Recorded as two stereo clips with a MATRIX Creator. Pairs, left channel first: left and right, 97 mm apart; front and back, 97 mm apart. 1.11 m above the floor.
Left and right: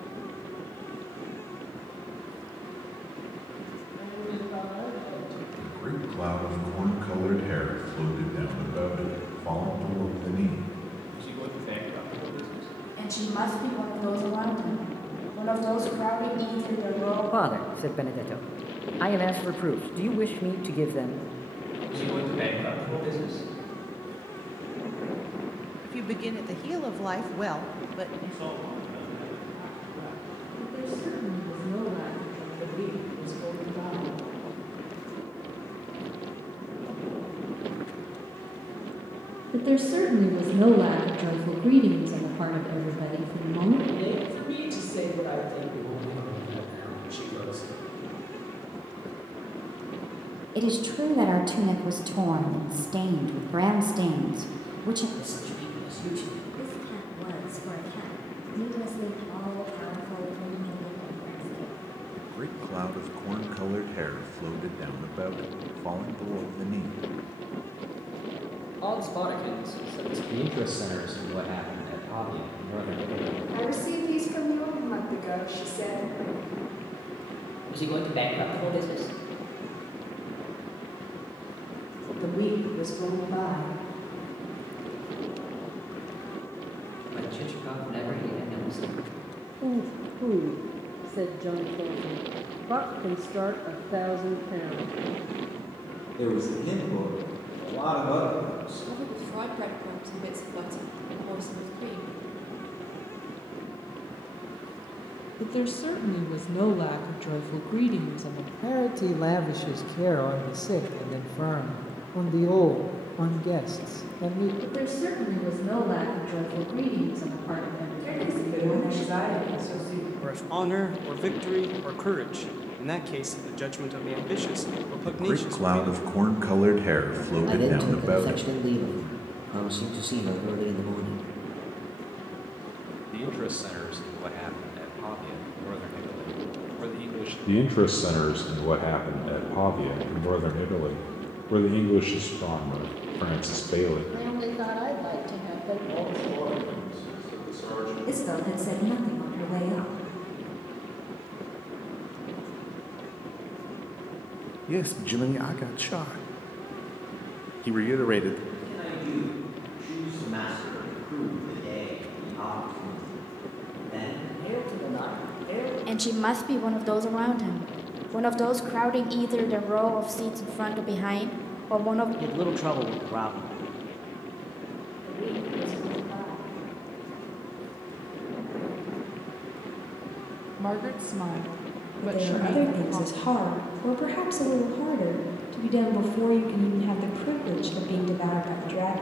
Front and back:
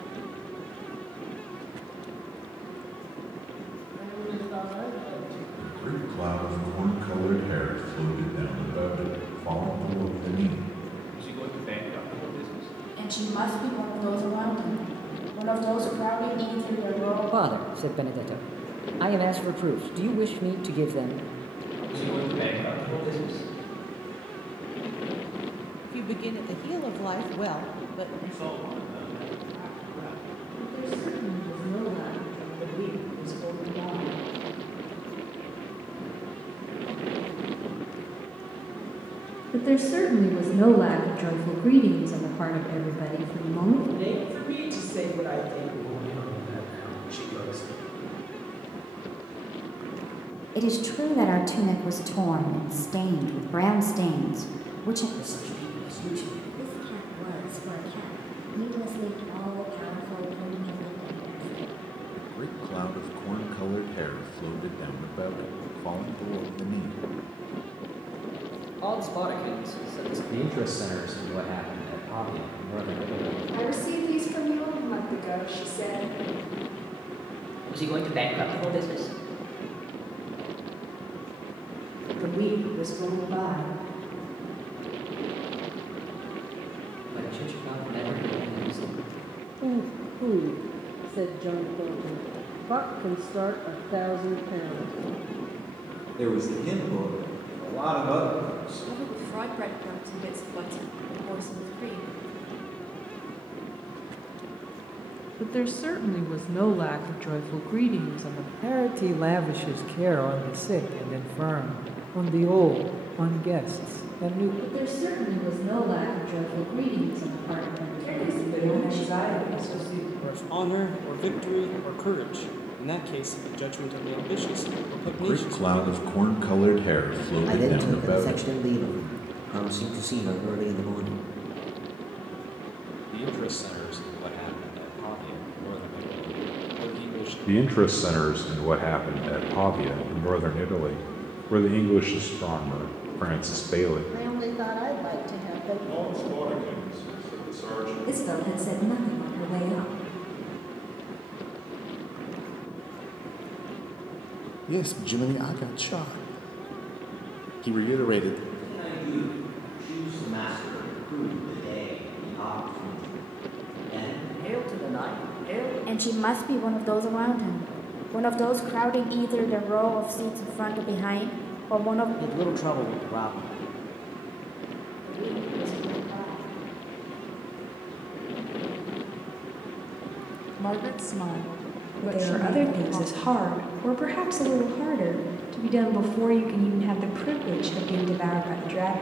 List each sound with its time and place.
4.0 s a woman speaking: 110° left, 2 m; by 5.5 s 65° left, 1.9 m
5.6 s a man speaking: 165° right, 4 m
11.1 s a man speaking: 105° right, 2 m
13.0 s a woman speaking: 35° left, 2.5 m
17.3 s a man speaking: 165° left, 0.6 m
21.9 s a man speaking: 5° right, 5 m
25.8 s a woman speaking: straight ahead, 0.7 m
28.2 s a man speaking: 115° right, 1.2 m
30.6 s a woman speaking: 20° right, 1.3 m
32.6 s a woman speaking: 160° right, 4 m
39.5 s a woman speaking: 65° right, 0.9 m
43.9 s a woman speaking: 110° left, 3.5 m
45.7 s a man speaking: 80° right, 3.5 m
50.5 s a woman speaking: 50° right, 0.9 m
55.2 s a man speaking: 95° right, 4 m
56.6 s a woman speaking: 150° left, 1.6 m
62.2 s a man speaking: 30° right, 0.6 m
68.8 s a man speaking: 50° left, 1.3 m
70.3 s a man speaking: 130° right, 0.8 m
73.5 s a woman speaking: 40° left, 2.5 m
77.7 s a man speaking: 100° left, 2.5 m
82.2 s a woman speaking: 135° left, 3 m
87.1 s a man speaking: 175° left, 3.5 m
89.6 s a woman speaking: 140° right, 0.5 m
96.2 s a man speaking: 90° left, 1.8 m
98.9 s a woman speaking: 110° right, 1.6 m
105.4 s a woman speaking: 75° left, 0.7 m
108.6 s a man speaking: 120° left, 0.6 m
114.6 s a woman speaking: 160° left, 2 m
118.0 s a woman speaking: 35° right, 4.5 m
120.2 s a man speaking: 5° right, 0.7 m
125.1 s a man speaking: 25° right, 0.8 m
127.5 s a man speaking: 120° right, 0.9 m
133.1 s a man speaking: 15° right, 0.9 m
137.5 s a man speaking: 70° left, 0.5 m
144.1 s a woman speaking: 130° right, 1.3 m
145.9 s a man speaking: 100° left, 2.5 m
148.1 s a woman speaking: 40° left, 1.5 m
154.7 s a man speaking: 20° left, 0.6 m
158.5 s a man speaking: 10° right, 3 m
164.4 s a man speaking: 85° left, 2.0 m
165.9 s a woman speaking: 5° left, 0.6 m
172.2 s a man speaking: 10° right, 0.7 m
175.0 s a woman speaking: 165° left, 2.5 m
180.6 s a woman speaking: 25° right, 0.6 m
182.0 s a woman speaking: 100° left, 1.4 m